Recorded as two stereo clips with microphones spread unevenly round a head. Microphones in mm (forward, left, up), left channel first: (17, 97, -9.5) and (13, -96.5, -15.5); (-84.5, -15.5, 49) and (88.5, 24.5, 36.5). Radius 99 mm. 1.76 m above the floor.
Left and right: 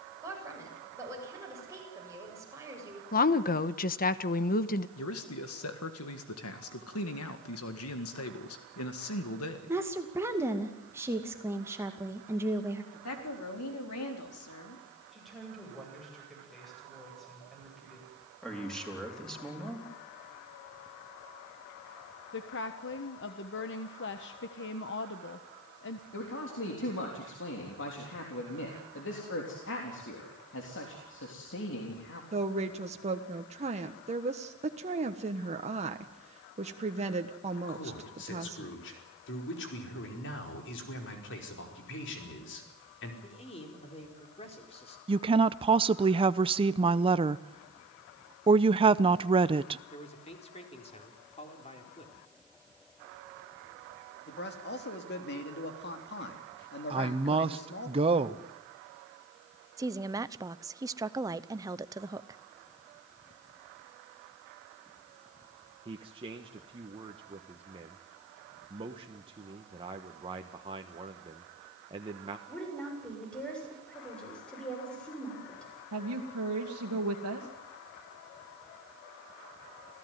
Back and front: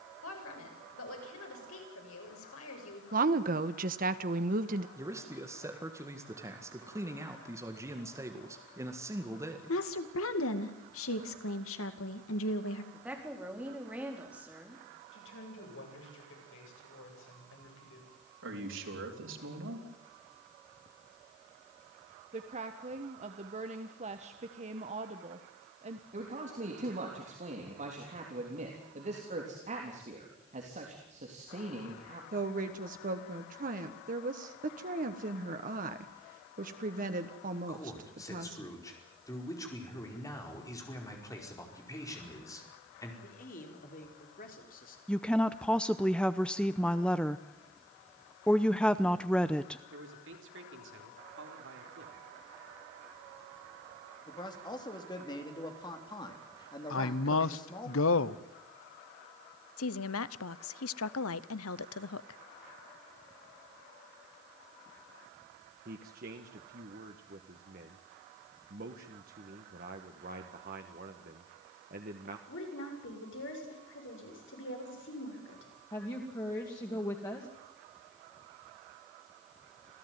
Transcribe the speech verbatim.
Far from it, but what cannot escape from you inspires you. Long ago, just after we moved into Eurystheus set Hercules the task of cleaning out these Augean stables in a single day. Master Brandon, she exclaimed sharply and drew away her. Rebecca Rowena Randall, sir. She turned her wonder-stricken face towards him and repeated, "Are you sure of this, Momo?" The crackling of the burning flesh became audible, and it would cost me too much explaining if I should have to admit that this Earth's atmosphere has such sustaining power. Though Rachel spoke no triumph, there was a triumph in her eye, which prevented almost Court, the said Scrooge, through which we hurry now is where my place of occupation is, and the aim of a progressive system. You cannot possibly have received my letter, or you have not read it. There was a faint scraping sound, followed by a click. The breast also has been made into a pont-pont, and the I must go. Seizing a matchbox, he struck a light and held it to the hook. He exchanged a few words with his men, motioned to me that I would ride behind one of them, and then mount. Would it not be the dearest of privileges to be able to see Margaret? Have you courage to go with us?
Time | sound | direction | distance
0.2 | a woman speaking | 165° right | 7 m
3.1 | a woman speaking | 55° left | 1.2 m
5.0 | a man speaking | 90° left | 2.0 m
9.7 | a woman speaking | 170° right | 2.5 m
12.9 | a woman speaking | 95° left | 4.5 m
15.1 | a woman speaking | straight behind | 9.5 m
18.4 | a man speaking | straight ahead | 4.5 m
22.3 | a woman speaking | 70° left | 1.3 m
26.1 | a man speaking | 65° left | 3.5 m
32.3 | a woman speaking | 35° right | 1.3 m
37.7 | a man speaking | 120° left | 5 m
43.2 | a man speaking | 150° left | 4 m
45.1 | a woman speaking | 95° right | 0.6 m
49.9 | a man speaking | 30° left | 4 m
54.3 | a man speaking | 125° left | 3 m
56.9 | a man speaking | 155° right | 1.0 m
59.8 | a woman speaking | 165° right | 0.7 m
65.8 | a man speaking | 30° right | 1.3 m
72.5 | a woman speaking | 175° left | 7.5 m
75.9 | a woman speaking | 95° right | 2 m